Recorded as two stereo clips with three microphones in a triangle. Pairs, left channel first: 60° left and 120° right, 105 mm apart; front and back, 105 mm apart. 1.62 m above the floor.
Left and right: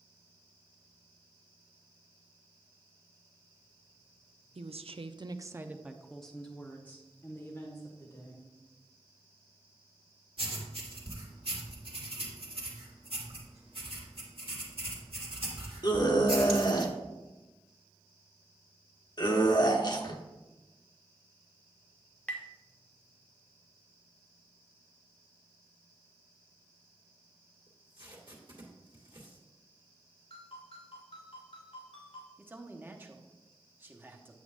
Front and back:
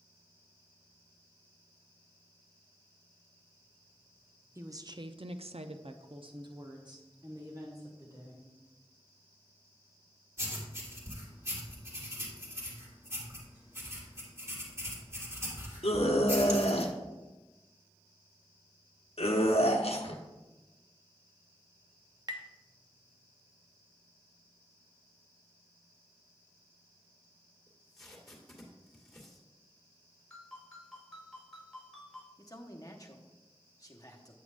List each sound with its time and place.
4.5 s a woman speaking: 120° right, 0.6 m; by 8.5 s 120° left, 1.9 m
10.4 s writing: 120° right, 2 m
15.8 s a scream: 15° left, 0.8 m
22.3 s tapping: 135° left, 0.8 m
27.7 s tape being pulled: 85° right, 2 m
30.3 s a ringtone: 85° left, 4 m
32.4 s a man speaking: 50° right, 0.9 m